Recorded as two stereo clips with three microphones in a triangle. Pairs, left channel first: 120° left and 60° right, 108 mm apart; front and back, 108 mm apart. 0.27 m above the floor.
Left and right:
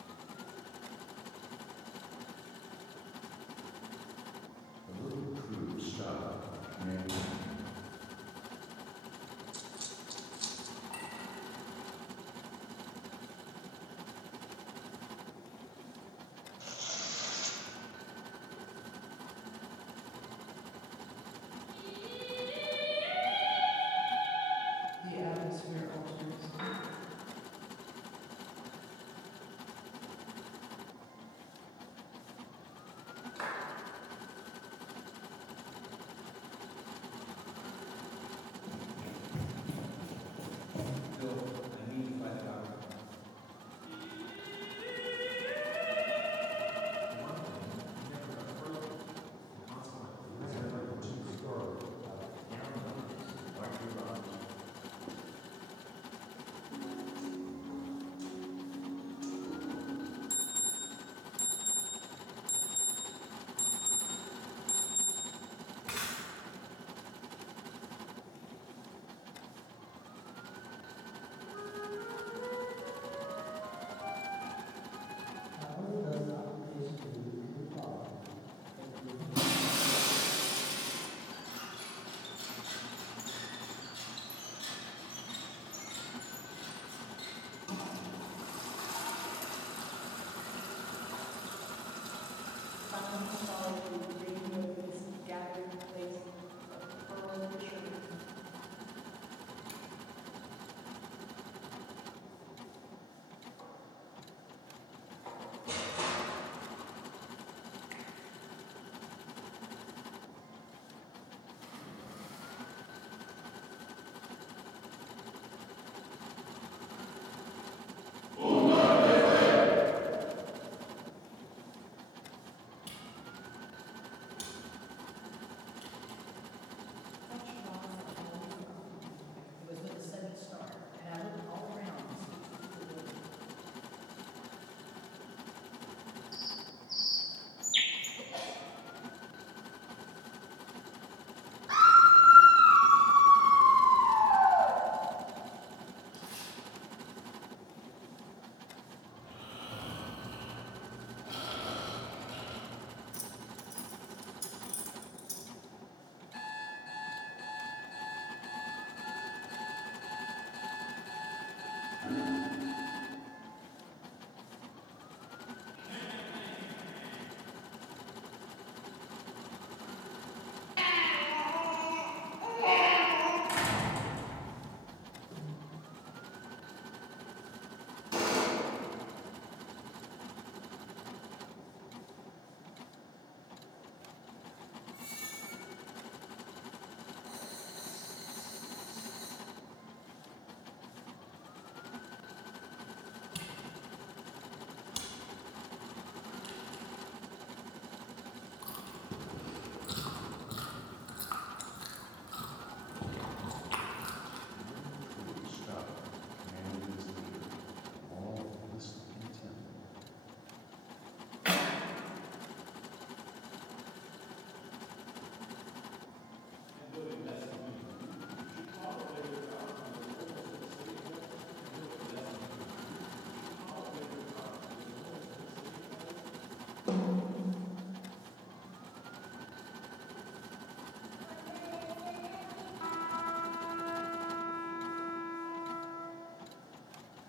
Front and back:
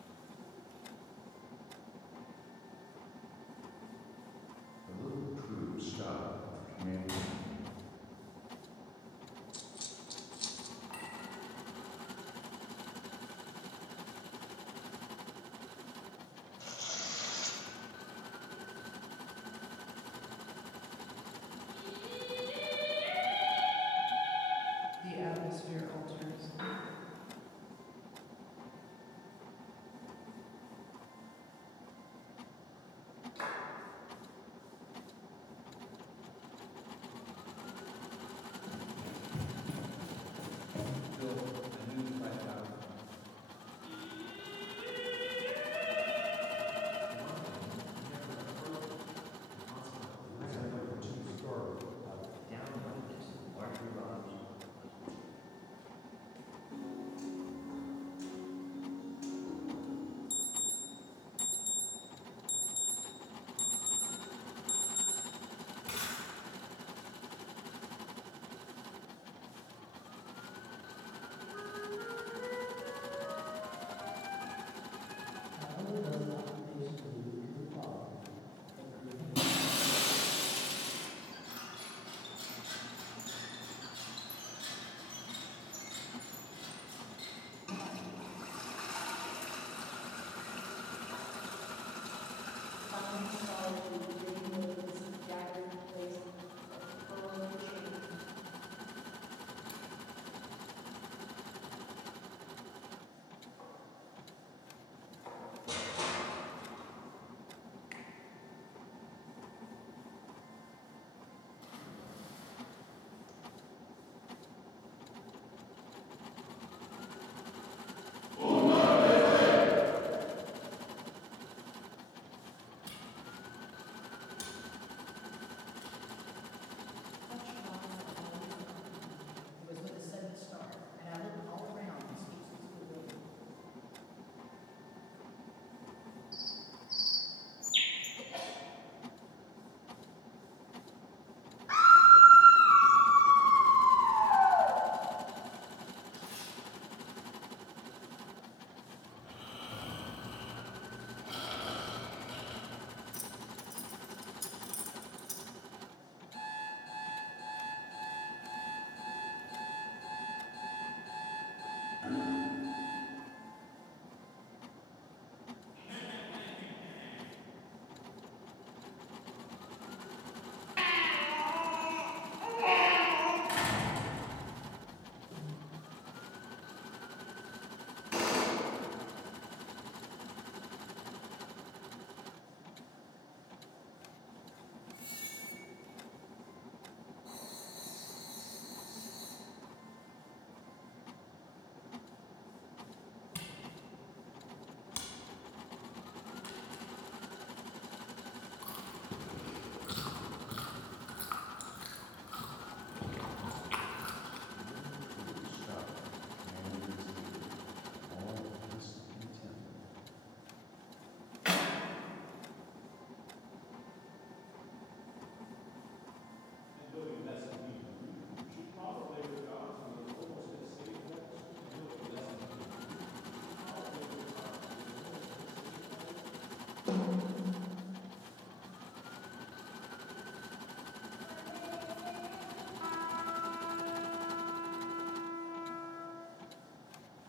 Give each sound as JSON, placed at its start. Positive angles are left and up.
{"t": 4.8, "sound": "a man speaking", "azimuth_deg": 170, "distance_m": 1.3}
{"t": 7.1, "sound": "a gunshot", "azimuth_deg": -70, "distance_m": 0.9}
{"t": 9.5, "sound": "a dropped coin", "azimuth_deg": -35, "distance_m": 0.5}
{"t": 10.9, "sound": "a clink", "azimuth_deg": 100, "distance_m": 1.3}
{"t": 16.6, "sound": "tearing paper", "azimuth_deg": -30, "distance_m": 0.7}
{"t": 21.7, "sound": "singing", "azimuth_deg": -165, "distance_m": 2.5}
{"t": 25.0, "sound": "a woman speaking", "azimuth_deg": 90, "distance_m": 1.6}
{"t": 26.6, "sound": "a piano", "azimuth_deg": -155, "distance_m": 2.0}
{"t": 33.4, "sound": "a clap", "azimuth_deg": -145, "distance_m": 2.0}
{"t": 38.7, "sound": "running footsteps", "azimuth_deg": -150, "distance_m": 2.0}
{"t": 41.1, "sound": "a man speaking", "azimuth_deg": 145, "distance_m": 1.4}
{"t": 43.9, "sound": "singing", "azimuth_deg": 180, "distance_m": 0.8}
{"t": 47.1, "sound": "a man speaking", "azimuth_deg": 65, "distance_m": 2.0}
{"t": 50.3, "sound": "a man speaking", "azimuth_deg": -80, "distance_m": 1.7}
{"t": 52.3, "sound": "a man speaking", "azimuth_deg": 85, "distance_m": 1.0}
{"t": 55.1, "sound": "footsteps", "azimuth_deg": -115, "distance_m": 1.0}
{"t": 56.7, "sound": "a piano", "azimuth_deg": 130, "distance_m": 1.9}
{"t": 60.3, "sound": "an alarm", "azimuth_deg": 30, "distance_m": 1.9}
{"t": 65.9, "sound": "breaking glass", "azimuth_deg": 25, "distance_m": 2.0}
{"t": 71.5, "sound": "a flute", "azimuth_deg": 75, "distance_m": 0.7}
{"t": 75.6, "sound": "a man speaking", "azimuth_deg": 130, "distance_m": 1.7}
{"t": 79.3, "sound": "breaking glass", "azimuth_deg": -10, "distance_m": 1.2}
{"t": 81.2, "sound": "a squeak", "azimuth_deg": 150, "distance_m": 1.7}
{"t": 87.7, "sound": "a toilet flushing", "azimuth_deg": 80, "distance_m": 0.6}
{"t": 92.7, "sound": "a woman speaking", "azimuth_deg": -5, "distance_m": 1.2}
{"t": 99.7, "sound": "tapping", "azimuth_deg": -40, "distance_m": 0.7}
{"t": 103.6, "sound": "a clink", "azimuth_deg": 65, "distance_m": 1.2}
{"t": 105.7, "sound": "crushing", "azimuth_deg": -125, "distance_m": 2.0}
{"t": 107.9, "sound": "a finger snap", "azimuth_deg": -65, "distance_m": 0.7}
{"t": 111.6, "sound": "a splash", "azimuth_deg": 25, "distance_m": 1.4}
{"t": 118.3, "sound": "a shout", "azimuth_deg": -35, "distance_m": 1.3}
{"t": 122.9, "sound": "a camera shutter", "azimuth_deg": 120, "distance_m": 1.5}
{"t": 127.3, "sound": "a woman speaking", "azimuth_deg": -85, "distance_m": 0.9}
{"t": 129.6, "sound": "a man speaking", "azimuth_deg": -20, "distance_m": 0.9}
{"t": 136.3, "sound": "a bird", "azimuth_deg": -150, "distance_m": 0.7}
{"t": 138.2, "sound": "a sneeze", "azimuth_deg": 110, "distance_m": 1.8}
{"t": 141.7, "sound": "a scream", "azimuth_deg": -50, "distance_m": 1.1}
{"t": 146.1, "sound": "tearing paper", "azimuth_deg": 175, "distance_m": 2.0}
{"t": 149.2, "sound": "snoring", "azimuth_deg": -95, "distance_m": 1.1}
{"t": 153.1, "sound": "keys jangling", "azimuth_deg": -90, "distance_m": 0.7}
{"t": 156.3, "sound": "an alarm clock", "azimuth_deg": -160, "distance_m": 1.7}
{"t": 162.0, "sound": "hammering", "azimuth_deg": -55, "distance_m": 1.4}
{"t": 165.8, "sound": "laughter", "azimuth_deg": 55, "distance_m": 2.0}
{"t": 170.8, "sound": "a baby crying", "azimuth_deg": 110, "distance_m": 0.9}
{"t": 173.5, "sound": "a door slam", "azimuth_deg": 65, "distance_m": 1.1}
{"t": 175.3, "sound": "a snare drum", "azimuth_deg": 175, "distance_m": 2.0}
{"t": 178.1, "sound": "a gunshot", "azimuth_deg": -110, "distance_m": 1.9}
{"t": 184.9, "sound": "a squeak", "azimuth_deg": 145, "distance_m": 0.6}
{"t": 187.2, "sound": "writing", "azimuth_deg": 0, "distance_m": 1.5}
{"t": 193.3, "sound": "a camera shutter", "azimuth_deg": -70, "distance_m": 1.1}
{"t": 198.6, "sound": "chewing", "azimuth_deg": 75, "distance_m": 0.7}
{"t": 204.5, "sound": "a man speaking", "azimuth_deg": 45, "distance_m": 0.9}
{"t": 211.4, "sound": "a clap", "azimuth_deg": -115, "distance_m": 0.9}
{"t": 216.8, "sound": "a man speaking", "azimuth_deg": -130, "distance_m": 1.2}
{"t": 221.6, "sound": "a man speaking", "azimuth_deg": 50, "distance_m": 2.0}
{"t": 226.9, "sound": "a snare drum", "azimuth_deg": 60, "distance_m": 1.8}
{"t": 231.2, "sound": "singing", "azimuth_deg": 10, "distance_m": 1.3}
{"t": 232.8, "sound": "a trumpet", "azimuth_deg": 150, "distance_m": 0.7}